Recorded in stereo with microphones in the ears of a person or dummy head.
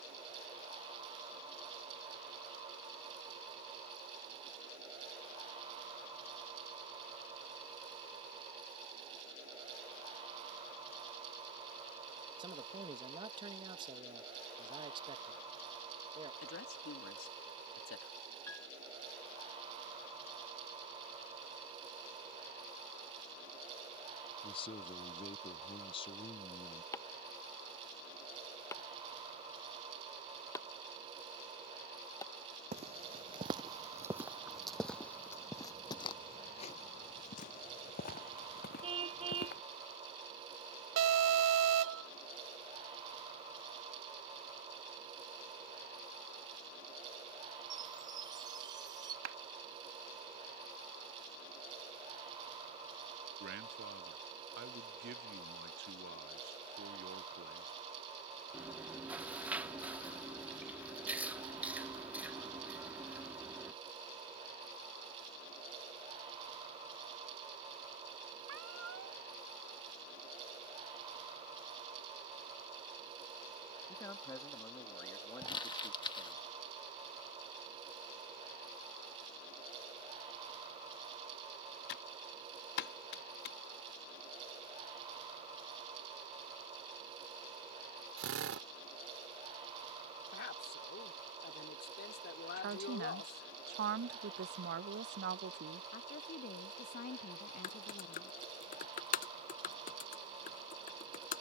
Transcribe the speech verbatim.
Some of the ponies are not turning out so well, as I expected. They are address, humorous, et cetera. The silvery vapor hangs serenely on. Grandfather, I would give you my two eyes for your place. He found present among the warriors one who could speak to them. Artina, charmed with this marvelous novelty. After a few days, the sign painter answered the letter.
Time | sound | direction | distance
12.4 | a man speaking | 25° right (ahead or behind) | ?
16.4 | a woman speaking | 85° left | ?
18.5 | a piano | 20° left (ahead or behind) | ?
24.4 | a man speaking | 35° left (ahead or behind) | ?
26.9 | chopping | 20° left (ahead or behind) | ?
32.7 | footsteps | 35° right (ahead or behind) | ?
38.8 | a car horn | 35° right (ahead or behind) | ?
41.0 | an alarm | 75° right (ahead or behind) | ?
47.7 | a chime | 20° right (ahead or behind) | ?
49.2 | a clap | 75° right (ahead or behind) | ?
53.4 | a man speaking | 60° right (ahead or behind) | ?
58.5 | chewing | 10° right (ahead or behind) | ?
68.5 | a cat meowing | 85° right | ?
73.9 | a man speaking | 15° left (ahead or behind) | ?
75.4 | crumpling | 20° left (ahead or behind) | ?
81.9 | typing on a keyboard | 65° left (ahead or behind) | ?
88.2 | a drill | 75° right (ahead or behind) | ?
90.3 | a man speaking | 60° left (ahead or behind) | ?
92.6 | a woman speaking | 60° right (ahead or behind) | ?
95.9 | a woman speaking | 45° left (ahead or behind) | ?
97.6 | typing on a keyboard | 45° left (ahead or behind) | ?